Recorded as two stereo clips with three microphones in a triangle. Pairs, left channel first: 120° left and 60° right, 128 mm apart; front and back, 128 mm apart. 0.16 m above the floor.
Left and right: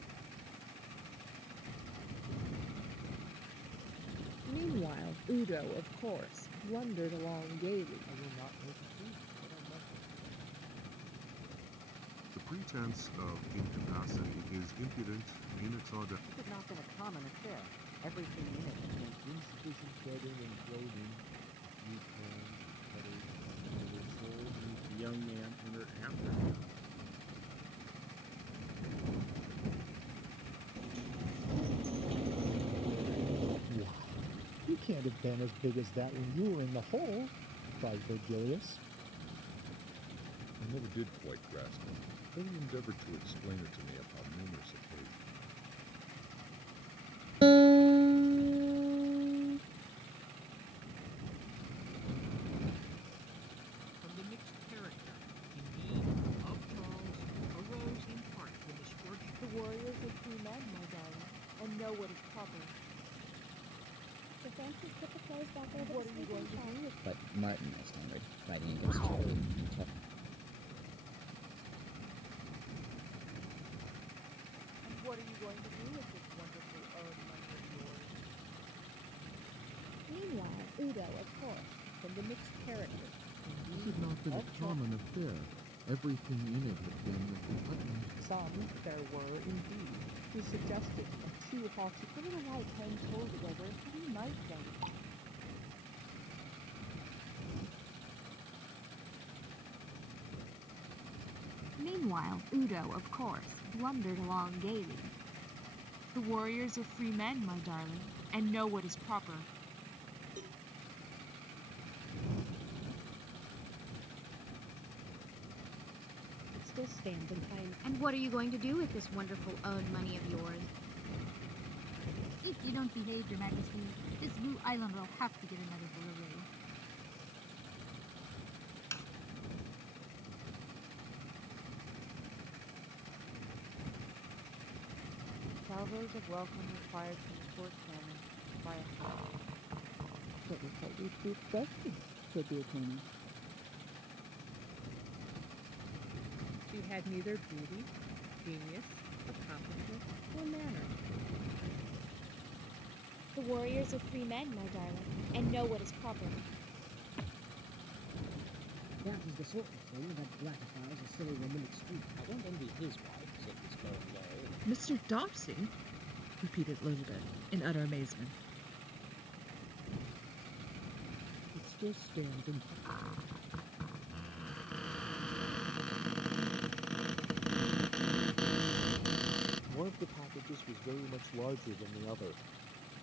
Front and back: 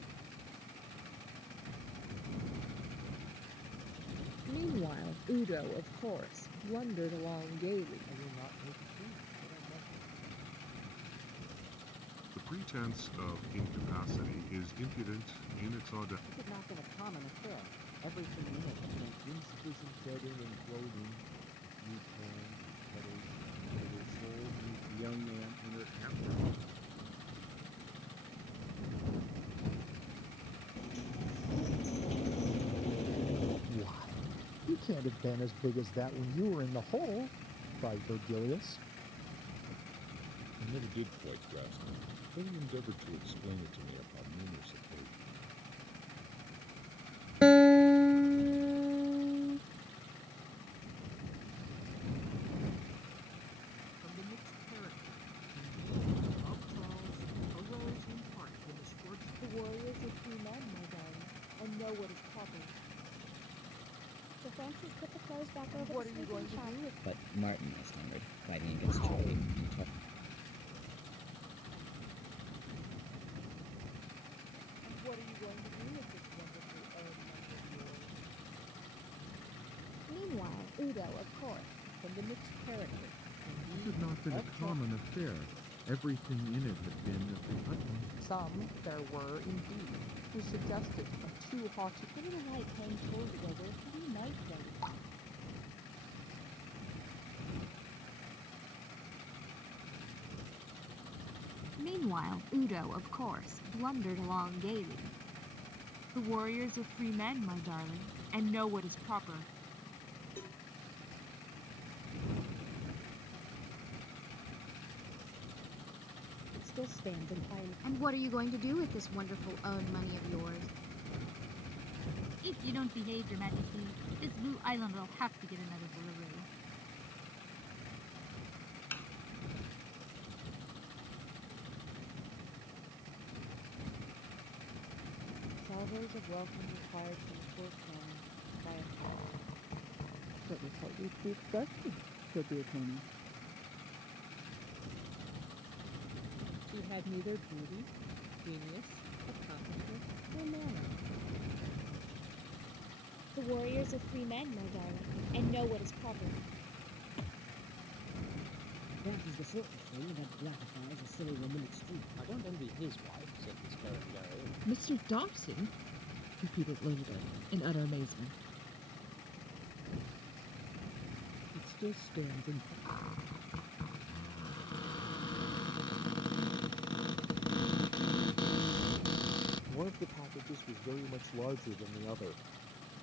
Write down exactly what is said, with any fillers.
Meanwhile, Udo, of course, blundered along gaily. I will not make a scene. I don't like it. The pretense of incapacity is impudent in its audacity. This has not been a common affair. Everything you have been insufficient bedding and clothing, new plans, petals, and were sold, and the young man entered after him. You can't have been as big as that when you were in the hole, cried Virgilius. I never did quite grasp it, but he endeavored to explain it to me upon numerous occasions. From the mixed character and name of Charles arose in part the misfortune. The warriors are free men, my darling, and know what is proper. So Francis put the clothes back over what the sleeping are you going to do? But Martin responded, fighting against Charlie. And what are you going to do with this wonderful earned money of yours? Meanwhile, Udo, of course, from the mixed character. This had not been a common affair. Everything in it had been of the utmost. Some there were, indeed, who suggested a too haughty. The little white hen told Gregor that he might play. Meanwhile, Udo, of course, blundered along gaily. The warriors are free men, my darling, and know what is proper. It still stands in time. And what are you going to do with this wonderful earned money of yours? If you don't behave, Your Majesty, this Blue Island will have to get another Boolooroo. Salvos of welcome required from the court cannon by a hall. That was hardly to be expected, said the attorney. She had neither beauty, genius, accomplishment, nor manner. The warriors are free men, my darling, and know what is proper. That is the sort of thing that gratifies a silly woman extremely. I don't envy his wife, said Miss Berengario. Mister Darcy? Repeated Elizabeth, in utter amazement. It still stands in public. One of the packages was very much larger than the other.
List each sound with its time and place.
4.5 s a woman speaking: 60° left
8.1 s a man speaking: 55° left
12.3 s a man speaking: 75° right
16.3 s a man speaking: 50° left
19.2 s a man speaking: 60° right
24.9 s a man speaking: 135° right
30.8 s a sliding door: 25° right
33.7 s a man speaking: 55° right
40.6 s a man speaking: 165° left
47.4 s a guitar: 100° right
54.0 s a man speaking: 40° left
59.4 s a woman speaking: 40° left
64.4 s a woman speaking: 90° right
65.7 s a woman speaking: 80° right
67.0 s a man speaking: 15° right
68.8 s an explosion: 45° left
74.8 s a woman speaking: 15° left
80.1 s a woman speaking: 50° right
82.0 s a man speaking: 125° right
83.7 s a man speaking: 65° right
88.2 s a woman speaking: 55° right
92.2 s a woman speaking: 5° left
94.8 s dripping: 65° right
101.8 s a woman speaking: 110° right
106.2 s a woman speaking: 135° right
110.4 s a cowbell: 75° right
116.5 s a woman speaking: 65° right
117.8 s a woman speaking: 45° left
122.4 s a woman speaking: 130° left
128.9 s a snare drum: 65° left
135.6 s a woman speaking: 20° left
139.0 s a cupboard door: 10° right
140.5 s a woman speaking: 110° right
146.7 s a woman speaking: 135° right
153.4 s a woman speaking: 30° left
157.2 s a thud: 45° left
159.0 s a man speaking: 10° right
162.2 s a man speaking: 80° left
164.7 s a woman speaking: 35° left
171.5 s a woman speaking: 35° right
172.8 s a cupboard door: 35° left
179.7 s a man speaking: 60° left